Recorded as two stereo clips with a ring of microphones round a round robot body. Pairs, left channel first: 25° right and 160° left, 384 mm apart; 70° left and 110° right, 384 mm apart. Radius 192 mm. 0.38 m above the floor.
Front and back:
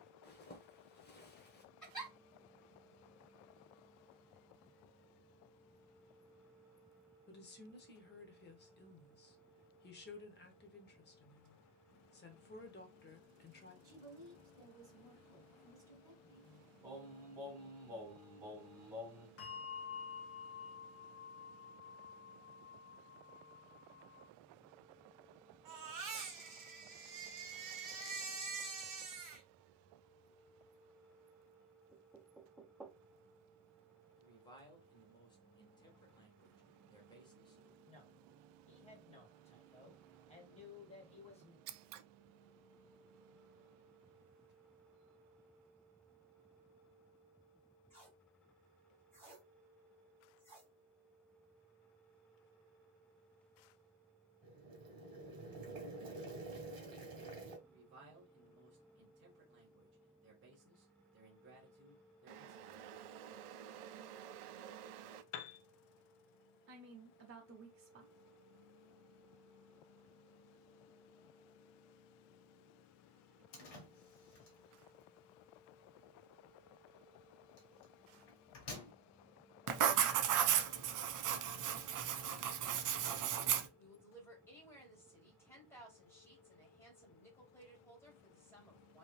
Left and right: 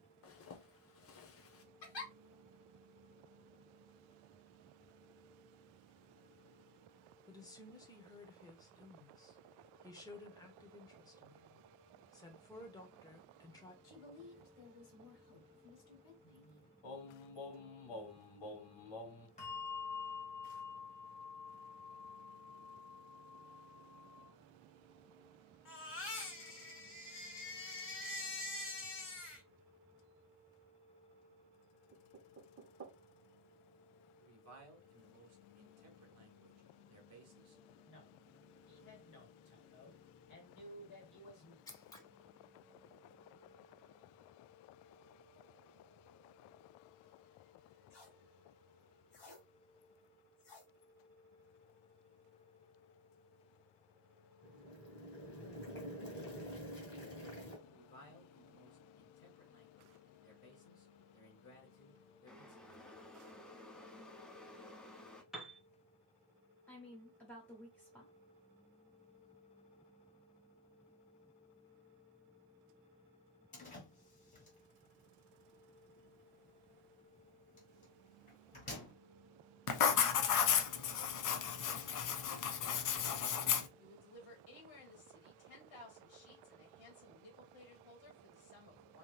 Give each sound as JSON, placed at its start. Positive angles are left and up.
{"t": 0.2, "sound": "a zipper", "azimuth_deg": 30, "distance_m": 0.7}
{"t": 1.8, "sound": "a giggle", "azimuth_deg": 65, "distance_m": 2.5}
{"t": 7.3, "sound": "a woman speaking", "azimuth_deg": 0, "distance_m": 0.8}
{"t": 13.8, "sound": "a woman speaking", "azimuth_deg": 75, "distance_m": 2.0}
{"t": 16.8, "sound": "singing", "azimuth_deg": 75, "distance_m": 2.0}
{"t": 19.4, "sound": "a bell", "azimuth_deg": 5, "distance_m": 1.6}
{"t": 25.6, "sound": "a baby crying", "azimuth_deg": 120, "distance_m": 1.8}
{"t": 31.9, "sound": "knocking", "azimuth_deg": -115, "distance_m": 0.5}
{"t": 34.2, "sound": "a man speaking", "azimuth_deg": -95, "distance_m": 1.2}
{"t": 37.9, "sound": "a man speaking", "azimuth_deg": 45, "distance_m": 1.8}
{"t": 41.7, "sound": "scissors", "azimuth_deg": 150, "distance_m": 0.6}
{"t": 47.9, "sound": "tape being pulled", "azimuth_deg": 60, "distance_m": 2.0}
{"t": 54.4, "sound": "boiling", "azimuth_deg": 130, "distance_m": 1.8}
{"t": 57.7, "sound": "a man speaking", "azimuth_deg": 110, "distance_m": 1.0}
{"t": 62.3, "sound": "boiling", "azimuth_deg": 155, "distance_m": 0.5}
{"t": 65.3, "sound": "a piano", "azimuth_deg": -25, "distance_m": 0.7}
{"t": 66.7, "sound": "a woman speaking", "azimuth_deg": 150, "distance_m": 0.8}
{"t": 73.5, "sound": "a door slam", "azimuth_deg": -5, "distance_m": 1.6}
{"t": 79.7, "sound": "writing", "azimuth_deg": 110, "distance_m": 0.6}
{"t": 83.8, "sound": "a woman speaking", "azimuth_deg": 60, "distance_m": 2.0}